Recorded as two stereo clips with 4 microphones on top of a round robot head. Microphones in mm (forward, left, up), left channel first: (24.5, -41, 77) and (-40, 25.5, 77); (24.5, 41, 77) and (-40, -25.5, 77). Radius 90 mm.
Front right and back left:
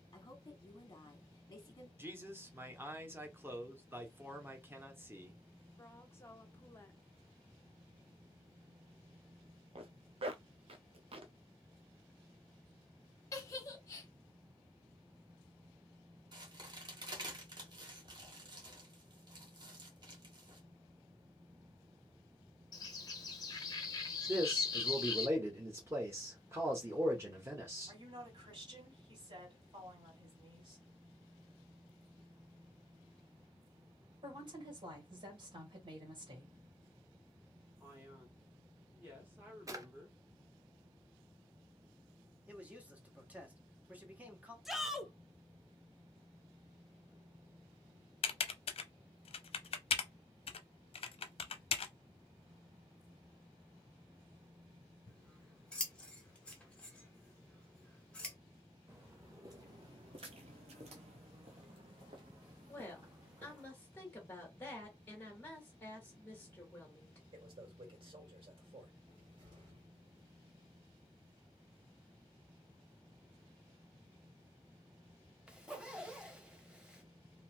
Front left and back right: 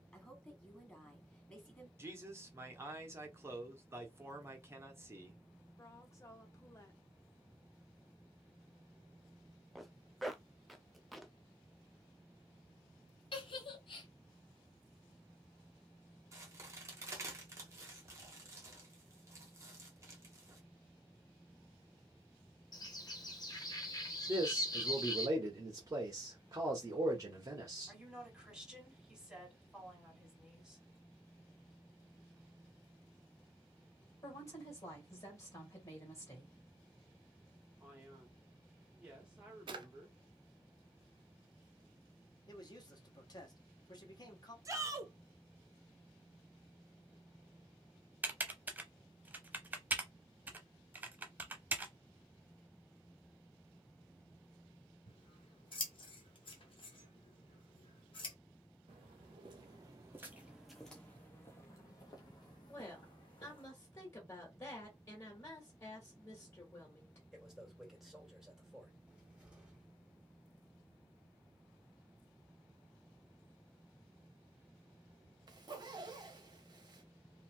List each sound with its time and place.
0.1 s a woman speaking: 20° right, 1.2 m
2.0 s a man speaking: 175° right, 1.1 m
5.8 s a woman speaking: 5° left, 1.2 m
9.8 s a zipper: 135° left, 0.6 m
13.3 s a giggle: 10° left, 0.8 m
16.3 s a crack: 170° left, 1.4 m
22.7 s a bird: straight ahead, 0.9 m
24.3 s a man speaking: 175° right, 1.2 m
27.9 s a woman speaking: 145° left, 2.5 m
34.2 s a woman speaking: 100° left, 1.8 m
37.8 s a man speaking: 165° left, 1.3 m
39.7 s a drawer: 170° right, 0.5 m
42.5 s a man speaking: 65° left, 1.3 m
44.6 s a shout: 140° right, 0.8 m
48.2 s typing on a keyboard: 60° right, 0.5 m
55.1 s scissors: 35° left, 1.1 m
58.9 s footsteps: 160° right, 1.1 m; by 63.7 s 80° left, 1.8 m
62.7 s a woman speaking: 10° left, 1.5 m
67.3 s a man speaking: 140° left, 2 m
69.1 s a cupboard door: 150° left, 2 m
75.5 s a zipper: 150° right, 1.2 m